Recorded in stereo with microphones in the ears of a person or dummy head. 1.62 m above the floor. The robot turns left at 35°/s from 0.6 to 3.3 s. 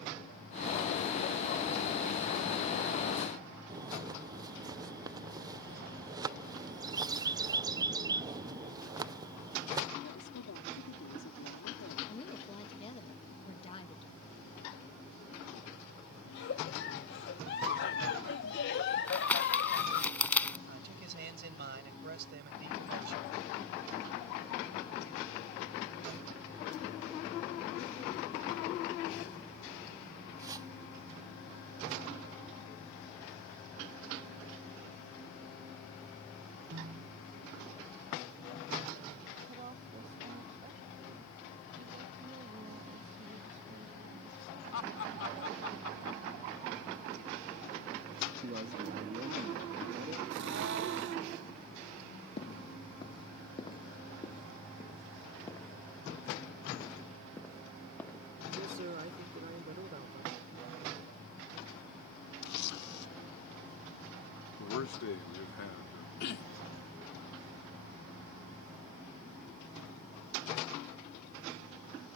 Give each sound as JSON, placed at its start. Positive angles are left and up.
{"t": 3.7, "sound": "a bird", "side_deg": -20}
{"t": 10.0, "sound": "a woman speaking", "side_deg": 90}
{"t": 12.1, "sound": "a woman speaking", "side_deg": 30}
{"t": 16.3, "sound": "a giggle", "side_deg": 65}
{"t": 19.1, "sound": "crumpling", "side_deg": 5}
{"t": 20.7, "sound": "a man speaking", "side_deg": -60}
{"t": 30.4, "sound": "a whoosh", "side_deg": -20}
{"t": 36.7, "sound": "a piano", "side_deg": -70}
{"t": 39.5, "sound": "a woman speaking", "side_deg": -35}
{"t": 44.7, "sound": "laughter", "side_deg": 85}
{"t": 48.4, "sound": "a man speaking", "side_deg": -50}
{"t": 50.3, "sound": "a drill", "side_deg": -65}
{"t": 52.4, "sound": "footsteps", "side_deg": 35}
{"t": 58.5, "sound": "a man speaking", "side_deg": -40}
{"t": 62.4, "sound": "a camera shutter", "side_deg": 60}
{"t": 64.6, "sound": "a man speaking", "side_deg": 70}
{"t": 66.2, "sound": "throat clearing", "side_deg": 60}